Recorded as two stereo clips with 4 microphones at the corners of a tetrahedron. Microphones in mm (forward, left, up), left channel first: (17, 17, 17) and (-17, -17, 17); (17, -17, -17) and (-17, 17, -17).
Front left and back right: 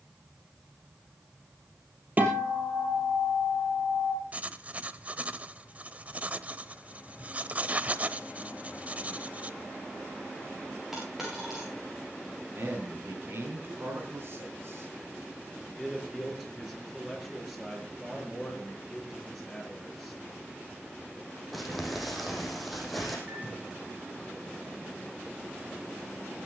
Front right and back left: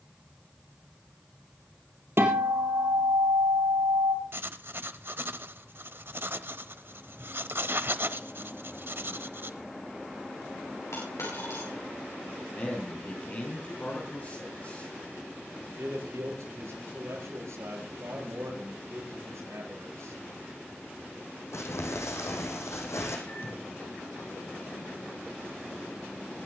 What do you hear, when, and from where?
2.2 s a guitar: 165° left, 3.5 m
4.3 s writing: 165° left, 0.8 m
10.9 s a dropped coin: 55° right, 8 m
12.5 s a man speaking: 100° right, 4.5 m
15.8 s a man speaking: 135° left, 6 m
21.5 s crumpling: 45° right, 3.5 m
23.3 s a microwave: 80° right, 3.5 m